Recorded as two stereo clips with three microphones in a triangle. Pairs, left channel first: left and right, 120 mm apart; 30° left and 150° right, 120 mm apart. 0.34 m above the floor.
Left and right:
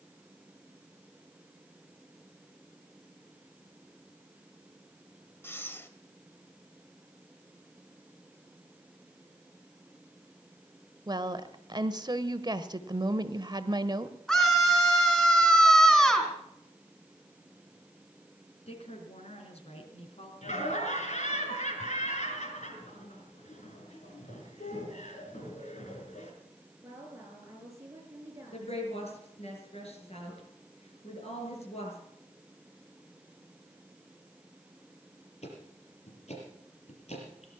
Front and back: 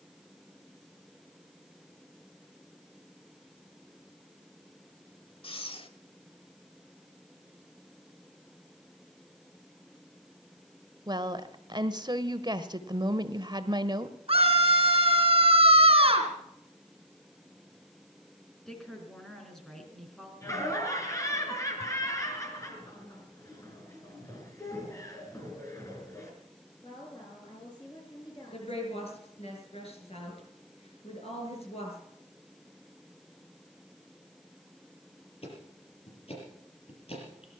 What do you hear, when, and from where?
5.4 s breathing: 25° left, 1.1 m
11.1 s a woman speaking: 120° right, 1.1 m
14.3 s a scream: 170° left, 4 m
18.7 s a woman speaking: 115° left, 4 m
20.4 s laughter: 95° left, 4.5 m
26.8 s a woman speaking: 25° right, 6.5 m
28.5 s a woman speaking: 60° left, 5.5 m
35.4 s ticking: 65° left, 5 m